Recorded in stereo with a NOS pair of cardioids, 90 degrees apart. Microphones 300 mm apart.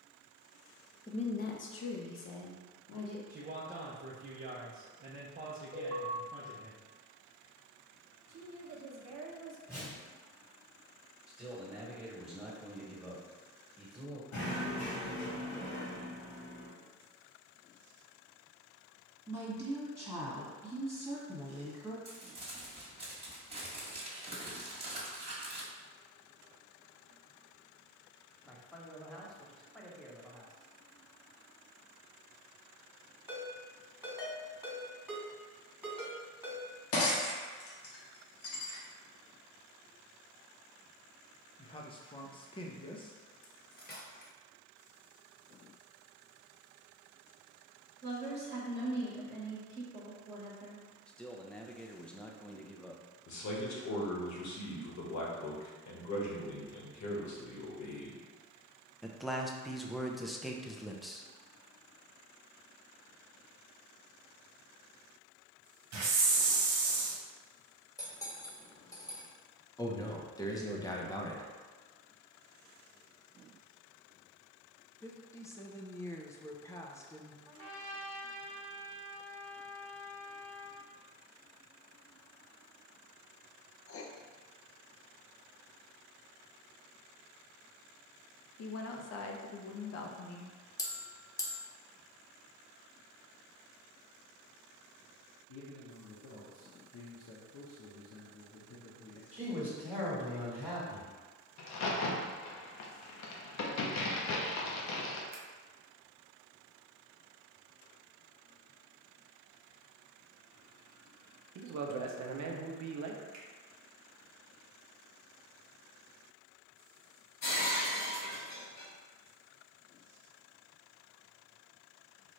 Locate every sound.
1.1 s a woman speaking: 15° left, 0.7 m; by 3.2 s 80° left, 1.3 m
3.3 s a man speaking: 25° right, 0.8 m
5.7 s an alarm: 15° right, 1.5 m
8.3 s a woman speaking: 55° right, 0.9 m
9.7 s a whoosh: 5° right, 1.6 m
11.3 s a man speaking: straight ahead, 1.5 m
14.3 s knocking: 70° left, 1.5 m
19.3 s a woman speaking: 10° right, 1.8 m
22.1 s crumpling: 20° right, 1.5 m
28.4 s a man speaking: straight ahead, 1.1 m
33.3 s a ringtone: 5° right, 1.8 m
36.9 s breaking glass: 50° left, 1.0 m
41.6 s a man speaking: 15° left, 0.7 m
43.4 s cutlery clinking: 30° left, 1.2 m
48.0 s a woman speaking: 20° right, 1.3 m
51.1 s a man speaking: 5° left, 0.6 m
53.3 s a man speaking: 60° left, 1.2 m
59.0 s a man speaking: straight ahead, 0.6 m
65.9 s a hiss: 65° right, 1.3 m
68.0 s cutlery clinking: 10° left, 1.2 m
69.8 s a man speaking: 10° left, 0.8 m
75.0 s a woman speaking: 10° left, 0.6 m
77.5 s a trumpet: 15° right, 1.5 m
83.9 s writing: 50° left, 0.6 m
88.6 s a woman speaking: 55° left, 0.7 m
90.8 s a bell: 10° left, 0.7 m
95.5 s a man speaking: 50° left, 0.9 m
99.3 s a man speaking: 15° right, 1.5 m
101.6 s a crack: 60° left, 0.8 m
105.3 s scissors: 30° right, 0.9 m
111.5 s a man speaking: 65° right, 0.7 m
113.3 s a finger snap: 65° right, 1.0 m
117.4 s breaking glass: 60° left, 1.4 m